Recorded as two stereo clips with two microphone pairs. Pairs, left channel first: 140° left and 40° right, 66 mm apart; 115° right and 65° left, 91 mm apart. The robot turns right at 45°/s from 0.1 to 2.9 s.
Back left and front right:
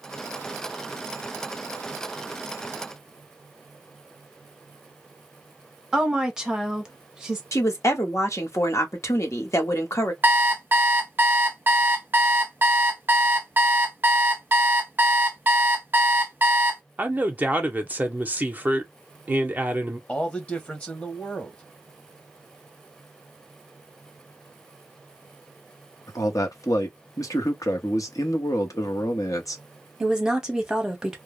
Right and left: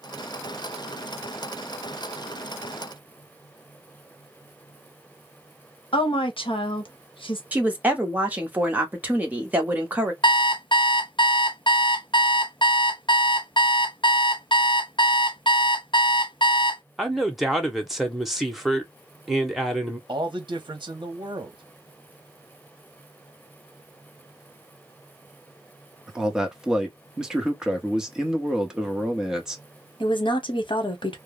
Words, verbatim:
Oh, my child. She's she was ever watching for an opportunity that would encourage. I've no doubt of it, said Miss Seifert, and added, all the difference in the world. All that flight, Mister Hoopdriver was in the world of a romance. It was not to be thought of between.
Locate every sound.
5.9 s a woman speaking: 120° right, 1.1 m
7.5 s a woman speaking: 130° left, 0.9 m
10.2 s an alarm clock: 95° right, 0.7 m
17.0 s a man speaking: 25° right, 0.6 m
20.1 s a man speaking: 80° left, 0.8 m
26.1 s a man speaking: 145° left, 0.9 m
30.0 s a woman speaking: 120° right, 0.9 m